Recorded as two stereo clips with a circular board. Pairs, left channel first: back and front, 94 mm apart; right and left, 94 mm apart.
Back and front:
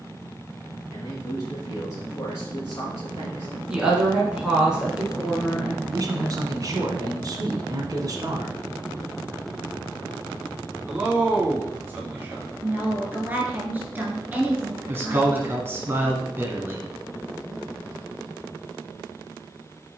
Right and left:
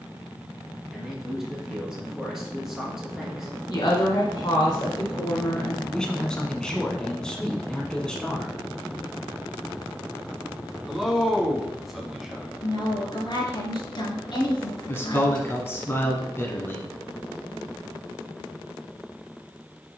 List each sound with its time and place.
0.9 s a man speaking: 165° left, 1.4 m
3.7 s a woman speaking: 80° right, 1.7 m
5.9 s a man speaking: 15° right, 1.3 m
10.9 s a man speaking: 5° left, 1.0 m
12.6 s a woman speaking: 70° right, 2 m
14.9 s a man speaking: 50° right, 1.5 m